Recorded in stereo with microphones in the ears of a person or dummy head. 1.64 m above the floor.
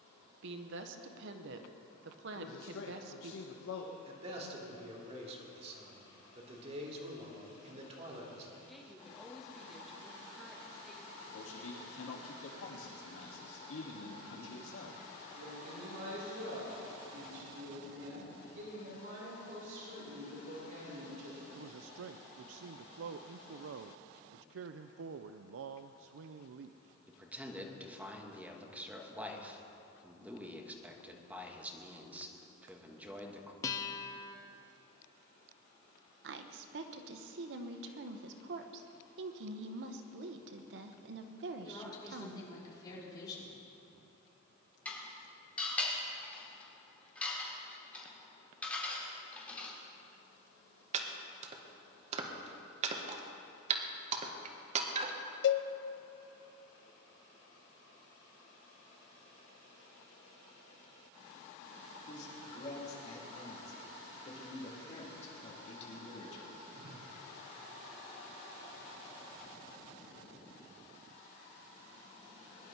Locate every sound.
0.4 s a woman speaking: 60° right (ahead or behind), 1.2 m
2.4 s a man speaking: 75° left (ahead or behind), 1.5 m
4.1 s a man speaking: 30° right (ahead or behind), 3.5 m
8.7 s a woman speaking: 5° left (ahead or behind), 2.5 m
11.3 s a man speaking: 80° left, 3 m
15.3 s a woman speaking: 60° right (ahead or behind), 6 m
21.5 s a man speaking: 70° right (ahead or behind), 0.5 m
27.1 s a man speaking: centre (ahead or behind), 2 m
33.6 s a guitar: 25° left (ahead or behind), 1.0 m
36.2 s a woman speaking: 60° right (ahead or behind), 1.0 m
41.6 s a woman speaking: 30° left (ahead or behind), 5.5 m
44.9 s dishes clattering: 15° left (ahead or behind), 3.5 m
50.9 s chopping: 30° right (ahead or behind), 1.5 m
55.4 s a cowbell: 75° left (ahead or behind), 0.7 m
62.1 s a man speaking: 45° left (ahead or behind), 4 m
66.7 s a whoosh: 50° right (ahead or behind), 1.9 m